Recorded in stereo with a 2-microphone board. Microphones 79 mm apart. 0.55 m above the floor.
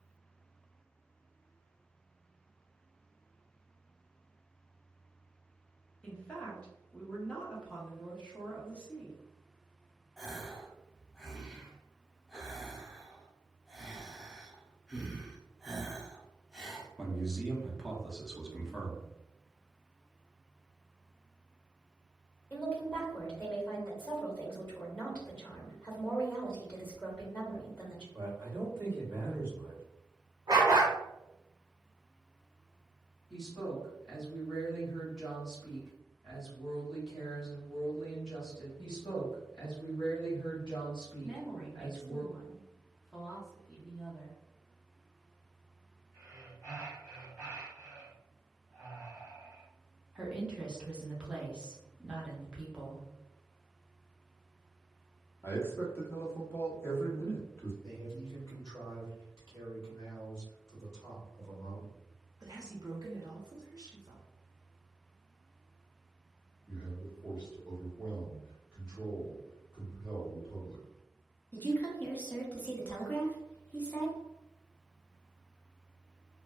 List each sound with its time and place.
6.0 s a woman speaking: 10° left (ahead or behind), 0.8 m
10.2 s a gasp: centre (ahead or behind), 0.6 m
17.0 s a man speaking: 5° right (ahead or behind), 0.6 m
22.5 s a woman speaking: 20° left (ahead or behind), 1.4 m
28.1 s a man speaking: 15° right (ahead or behind), 1.0 m
30.5 s a dog barking: 50° right (ahead or behind), 0.9 m
33.3 s a woman speaking: 5° right (ahead or behind), 1.6 m
38.8 s a woman speaking: 65° left (ahead or behind), 1.4 m
41.2 s a woman speaking: 5° right (ahead or behind), 0.7 m
46.1 s breathing: 25° left (ahead or behind), 1.4 m
50.1 s a woman speaking: 10° right (ahead or behind), 0.7 m
55.4 s a man speaking: 25° left (ahead or behind), 0.7 m
57.8 s a man speaking: 30° left (ahead or behind), 1.6 m
62.4 s a woman speaking: 50° right (ahead or behind), 1.0 m
66.7 s a man speaking: 5° right (ahead or behind), 1.2 m
71.5 s a woman speaking: 15° left (ahead or behind), 0.7 m